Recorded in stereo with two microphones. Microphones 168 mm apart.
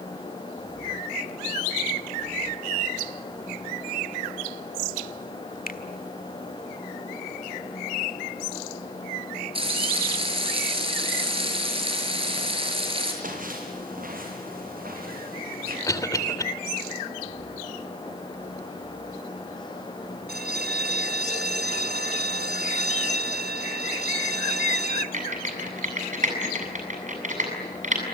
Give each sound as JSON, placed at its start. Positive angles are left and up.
{"t": 5.7, "sound": "a finger snap", "side_deg": 65, "distance_m": 1.6}
{"t": 9.6, "sound": "frying", "side_deg": -35, "distance_m": 6.5}
{"t": 13.2, "sound": "footsteps", "side_deg": -60, "distance_m": 7.5}
{"t": 15.9, "sound": "a cough", "side_deg": 20, "distance_m": 3.0}
{"t": 20.3, "sound": "a bell", "side_deg": -80, "distance_m": 1.0}
{"t": 25.1, "sound": "typing on a keyboard", "side_deg": -50, "distance_m": 7.5}